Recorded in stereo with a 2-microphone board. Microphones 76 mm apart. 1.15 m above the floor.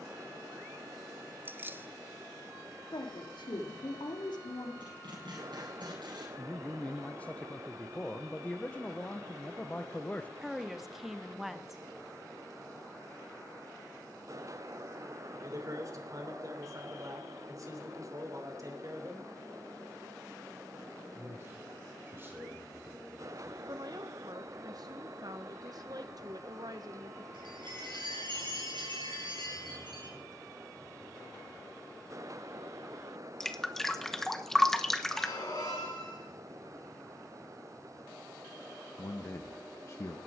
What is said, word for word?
New Union might subsequently be formed, but the original one could never by coercion. Couriers came and went. Have the courage to climb up there beside the lad and seize the control while I take care of him? For my own part, I soon found a dislike to it arising in it. One day, Shield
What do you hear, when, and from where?
1.4 s keys jangling: 25° right (ahead or behind), 0.6 m
2.9 s a woman speaking: 80° left, 2.5 m
4.8 s tearing paper: 80° right, 10 m
6.4 s a man speaking: 20° left (ahead or behind), 0.8 m
10.4 s a woman speaking: 5° right (ahead or behind), 1.2 m
15.3 s a man speaking: 45° right (ahead or behind), 3 m
21.1 s a man speaking: 30° right (ahead or behind), 4.5 m
23.7 s a woman speaking: 55° right (ahead or behind), 0.8 m
27.3 s a chime: 85° right, 6 m
33.4 s dripping: 5° left (ahead or behind), 1.2 m
35.1 s a squeak: 60° left (ahead or behind), 8 m
39.0 s a man speaking: 40° left (ahead or behind), 0.8 m